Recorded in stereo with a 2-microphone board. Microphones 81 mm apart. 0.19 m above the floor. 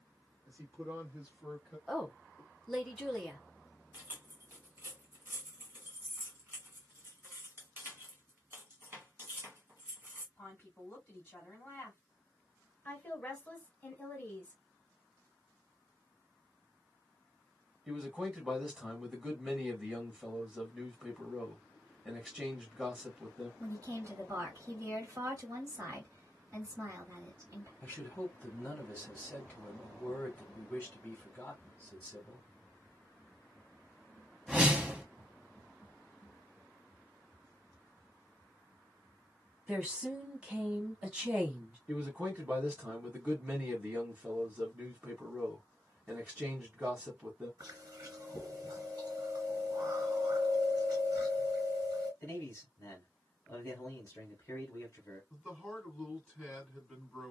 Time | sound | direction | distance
0.5 | a man speaking | 40° right (ahead or behind) | 1.8 m
1.9 | a woman speaking | centre (ahead or behind) | 1.1 m
3.9 | keys jangling | 30° right (ahead or behind) | 1.0 m
10.4 | a woman speaking | 20° left (ahead or behind) | 1.7 m
12.8 | a woman speaking | 20° left (ahead or behind) | 1.0 m
17.9 | a man speaking | 10° right (ahead or behind) | 1.3 m
23.6 | a woman speaking | 40° right (ahead or behind) | 1.9 m
27.8 | a man speaking | 20° left (ahead or behind) | 1.7 m
34.5 | a whoosh | 15° right (ahead or behind) | 0.7 m
39.7 | a woman speaking | 15° right (ahead or behind) | 1.0 m
41.9 | a man speaking | 20° right (ahead or behind) | 1.0 m
47.6 | chewing | 55° right (ahead or behind) | 2 m
52.2 | a man speaking | 25° left (ahead or behind) | 1.1 m
55.3 | a man speaking | 5° left (ahead or behind) | 2 m